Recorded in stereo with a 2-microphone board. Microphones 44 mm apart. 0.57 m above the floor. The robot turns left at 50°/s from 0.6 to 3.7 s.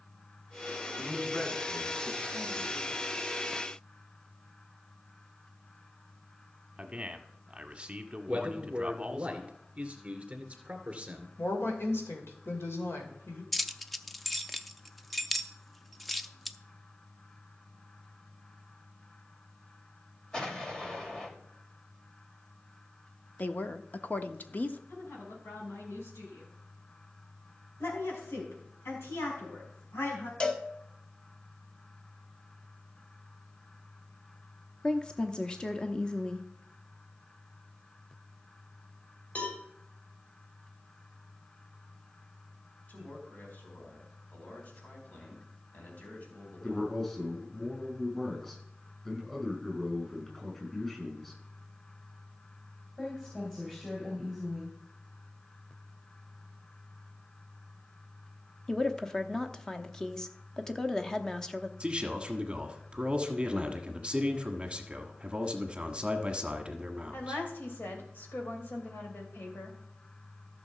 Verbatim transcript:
Again, I received a Whether warning the to word drop all light is used in its proper sense. More by instinct than design. He... They were, according to these. Come and have a look around my new studio. Let me have soup and tea afterwards. I am hungry. Frank Spencer stirred uneasily. Two more crafts arrived, a large triplane and a dirigible balloon. There were also more remarks and other irrelevant contributions. Frank Spencer stirred uneasily. He would have preferred not to find the keys, but to go to the headmaster with... Seashells from the Gulf, pearls from the Atlantic, and obsidian from Mexico have also been found side by side in their mounds. And last he said, scribbling something on a bit of paper,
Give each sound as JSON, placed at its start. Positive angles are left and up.
{"t": 1.0, "sound": "a man speaking", "azimuth_deg": -140, "distance_m": 4.5}
{"t": 6.8, "sound": "a man speaking", "side_deg": -30, "distance_m": 1.0}
{"t": 8.3, "sound": "a man speaking", "side_deg": -25, "distance_m": 2.0}
{"t": 11.4, "sound": "a woman speaking", "side_deg": 65, "distance_m": 2.5}
{"t": 13.5, "sound": "keys jangling", "side_deg": 0, "distance_m": 0.5}
{"t": 20.3, "sound": "an explosion", "side_deg": 20, "distance_m": 2.0}
{"t": 23.4, "sound": "a woman speaking", "side_deg": 40, "distance_m": 0.8}
{"t": 24.9, "sound": "a woman speaking", "side_deg": 70, "distance_m": 5.5}
{"t": 27.8, "sound": "a woman speaking", "side_deg": 70, "distance_m": 4.5}
{"t": 30.4, "sound": "a cowbell", "side_deg": 20, "distance_m": 1.1}
{"t": 34.8, "sound": "a woman speaking", "side_deg": 20, "distance_m": 0.7}
{"t": 39.4, "sound": "a cowbell", "side_deg": 35, "distance_m": 3.5}
{"t": 42.9, "sound": "a man speaking", "side_deg": 40, "distance_m": 4.0}
{"t": 46.6, "sound": "a man speaking", "side_deg": 10, "distance_m": 6.0}
{"t": 53.0, "sound": "a woman speaking", "side_deg": 10, "distance_m": 3.0}
{"t": 58.7, "sound": "a woman speaking", "side_deg": 10, "distance_m": 0.8}
{"t": 61.8, "sound": "a man speaking", "side_deg": -25, "distance_m": 1.3}
{"t": 67.1, "sound": "a woman speaking", "side_deg": 55, "distance_m": 3.0}